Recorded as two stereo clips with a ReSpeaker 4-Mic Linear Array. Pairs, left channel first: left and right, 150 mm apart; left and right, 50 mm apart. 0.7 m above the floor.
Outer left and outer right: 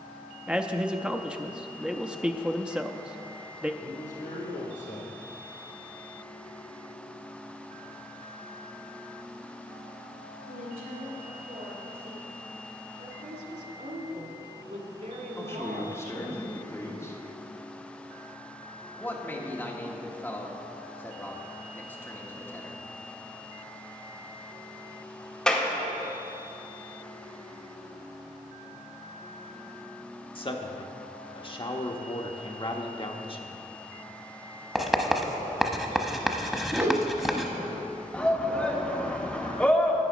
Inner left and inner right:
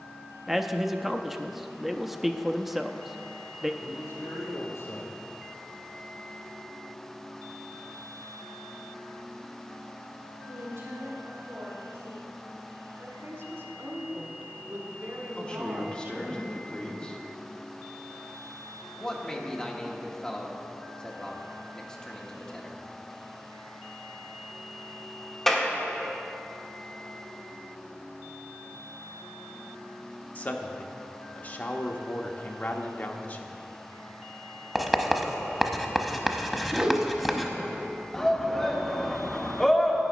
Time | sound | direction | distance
0.5 | a man speaking | 5° right (ahead or behind) | 0.5 m
3.8 | a man speaking | 70° left (ahead or behind) | 3.5 m
10.4 | a woman speaking | 70° right (ahead or behind) | 3 m
12.9 | a woman speaking | 65° right (ahead or behind) | 1.7 m
15.4 | a man speaking | 20° left (ahead or behind) | 1.3 m
19.0 | a man speaking | 15° left (ahead or behind) | 1.3 m
25.5 | a clap | 5° left (ahead or behind) | 1.7 m
30.4 | a man speaking | 35° left (ahead or behind) | 0.9 m
34.8 | writing | centre (ahead or behind) | 0.9 m
36.7 | a whoosh | 15° right (ahead or behind) | 0.9 m
38.1 | a shout | 5° left (ahead or behind) | 1.4 m